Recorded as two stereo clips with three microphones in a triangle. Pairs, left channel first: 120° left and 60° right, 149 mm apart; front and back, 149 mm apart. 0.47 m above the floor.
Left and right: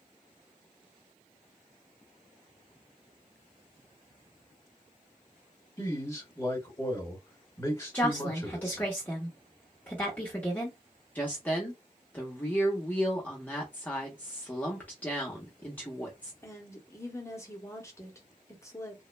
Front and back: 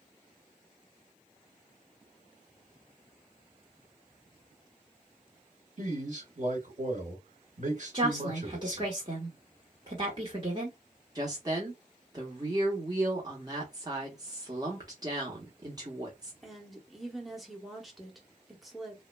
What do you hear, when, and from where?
5.8 s a man speaking: 175° right, 1.5 m
7.9 s a woman speaking: 170° right, 1.0 m
11.2 s a woman speaking: 175° right, 0.8 m
16.4 s a woman speaking: 90° left, 0.8 m